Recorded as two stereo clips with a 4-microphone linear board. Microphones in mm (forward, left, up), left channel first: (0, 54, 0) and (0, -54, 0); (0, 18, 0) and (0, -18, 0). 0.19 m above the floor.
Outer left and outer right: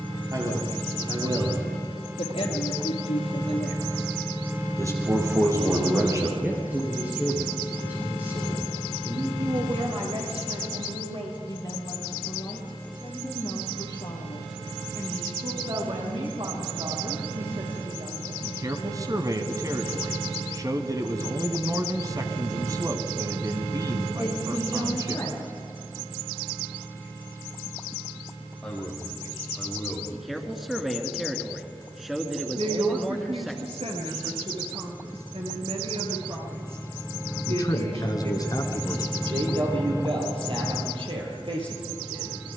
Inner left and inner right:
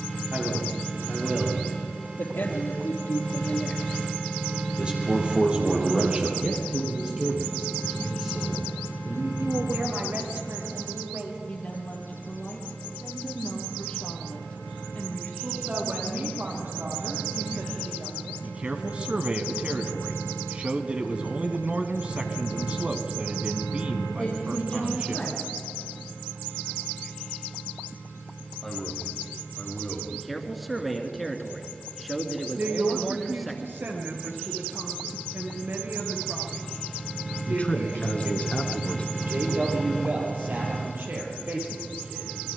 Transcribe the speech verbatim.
I will. I will. But Ed, I know who's deep on the left. There's four fours more in the red shirt. Yep, there's a disturbance. You will wear my red shirt and will wait in that light with the light and your nose for Charlotte. And we will know when we farmer's daughter, because of the youngest. A careful survey of the territory showed that it was only the northern sections and slopes that had been beamed by the first time ship. I will. I will. A careful survey of the territory showed that it was only the northern sections. Senators went to the Tongue and in many other properties. The tribute casuals afterwards. J W Bell sat on a chair facing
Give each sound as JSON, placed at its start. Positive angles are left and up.
{"t": 0.3, "sound": "a man speaking", "side_deg": -40, "distance_m": 4.0}
{"t": 2.2, "sound": "a woman speaking", "side_deg": 70, "distance_m": 3.0}
{"t": 4.8, "sound": "a man speaking", "side_deg": -30, "distance_m": 4.0}
{"t": 6.4, "sound": "a man speaking", "side_deg": -20, "distance_m": 4.5}
{"t": 9.4, "sound": "a woman speaking", "side_deg": -60, "distance_m": 4.0}
{"t": 11.5, "sound": "a woman speaking", "side_deg": 35, "distance_m": 4.5}
{"t": 15.4, "sound": "a woman speaking", "side_deg": -60, "distance_m": 7.5}
{"t": 18.4, "sound": "a man speaking", "side_deg": -35, "distance_m": 1.3}
{"t": 24.2, "sound": "a woman speaking", "side_deg": 30, "distance_m": 2.5}
{"t": 28.6, "sound": "a man speaking", "side_deg": 5, "distance_m": 5.0}
{"t": 30.1, "sound": "a man speaking", "side_deg": 0, "distance_m": 2.5}
{"t": 32.5, "sound": "a woman speaking", "side_deg": -65, "distance_m": 4.0}
{"t": 37.5, "sound": "a man speaking", "side_deg": 35, "distance_m": 1.6}
{"t": 39.3, "sound": "a man speaking", "side_deg": -55, "distance_m": 5.5}